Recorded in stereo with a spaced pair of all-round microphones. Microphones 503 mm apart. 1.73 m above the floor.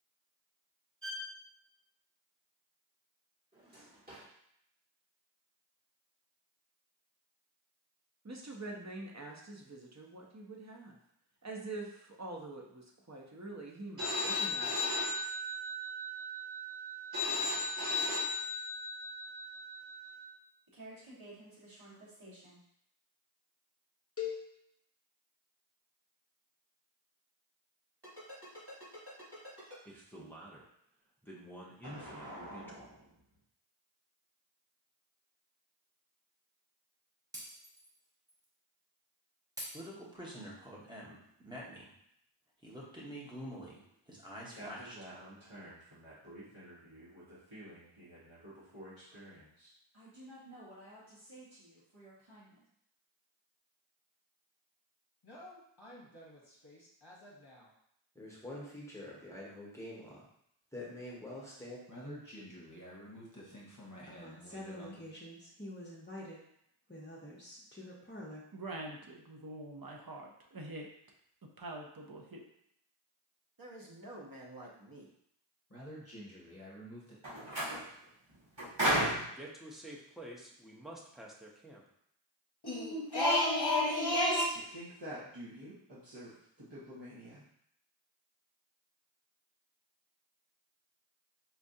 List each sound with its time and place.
1.0 s a violin: centre (ahead or behind), 1.4 m
3.5 s a drawer: 20° right (ahead or behind), 1.5 m
8.2 s a woman speaking: 35° right (ahead or behind), 0.6 m
14.0 s a phone ringing: 45° right (ahead or behind), 1.5 m
20.7 s a woman speaking: 75° right (ahead or behind), 1.6 m
24.2 s a cowbell: 30° left (ahead or behind), 0.6 m
28.0 s a ringtone: 55° right (ahead or behind), 1.8 m
29.9 s a man speaking: 5° left (ahead or behind), 0.5 m
31.8 s an explosion: 55° right (ahead or behind), 1.8 m
37.3 s breaking glass: 5° right (ahead or behind), 0.8 m
39.7 s a man speaking: 10° right (ahead or behind), 0.8 m
44.5 s a man speaking: 75° right (ahead or behind), 1.3 m
49.9 s a woman speaking: 70° right (ahead or behind), 1.2 m
55.2 s a woman speaking: 50° left (ahead or behind), 0.8 m
58.1 s a man speaking: 5° left (ahead or behind), 0.9 m
61.9 s a man speaking: 40° left (ahead or behind), 0.9 m
64.1 s a woman speaking: 25° left (ahead or behind), 0.5 m
68.5 s a woman speaking: 45° right (ahead or behind), 0.6 m
73.6 s a man speaking: 45° right (ahead or behind), 0.7 m
75.7 s a man speaking: 30° left (ahead or behind), 1.2 m
77.2 s a door slam: 65° right (ahead or behind), 1.7 m
79.3 s a man speaking: centre (ahead or behind), 0.5 m
82.6 s singing: 50° left (ahead or behind), 0.8 m
84.5 s a woman speaking: 60° right (ahead or behind), 1.0 m